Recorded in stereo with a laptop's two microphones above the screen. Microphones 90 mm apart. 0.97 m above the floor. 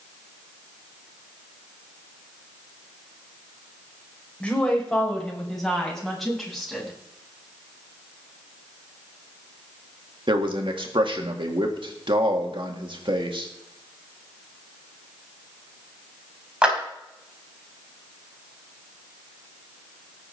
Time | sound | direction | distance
4.4 | a woman speaking | 10° left (ahead or behind) | 5 m
10.3 | a man speaking | 70° right (ahead or behind) | 2.0 m
16.6 | a clap | 15° right (ahead or behind) | 4.5 m